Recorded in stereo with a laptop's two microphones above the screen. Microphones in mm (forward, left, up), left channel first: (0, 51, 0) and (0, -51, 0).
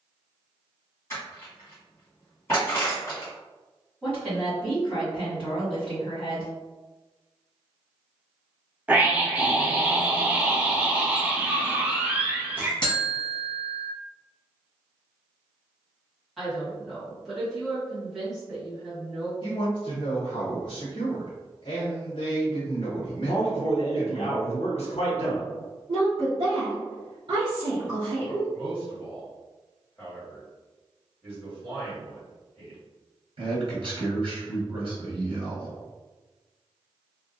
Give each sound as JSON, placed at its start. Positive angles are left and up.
{"t": 1.1, "sound": "crushing", "side_deg": 25, "distance_m": 1.5}
{"t": 4.0, "sound": "a woman speaking", "side_deg": 10, "distance_m": 1.7}
{"t": 8.9, "sound": "a scream", "side_deg": -20, "distance_m": 0.8}
{"t": 12.8, "sound": "a buzzer", "side_deg": 45, "distance_m": 1.0}
{"t": 16.4, "sound": "a woman speaking", "side_deg": 0, "distance_m": 1.4}
{"t": 19.4, "sound": "a man speaking", "side_deg": 55, "distance_m": 0.7}
{"t": 23.2, "sound": "a man speaking", "side_deg": 75, "distance_m": 1.2}
{"t": 25.9, "sound": "a woman speaking", "side_deg": -50, "distance_m": 0.8}
{"t": 28.5, "sound": "a man speaking", "side_deg": 15, "distance_m": 1.6}
{"t": 33.4, "sound": "a man speaking", "side_deg": -55, "distance_m": 0.9}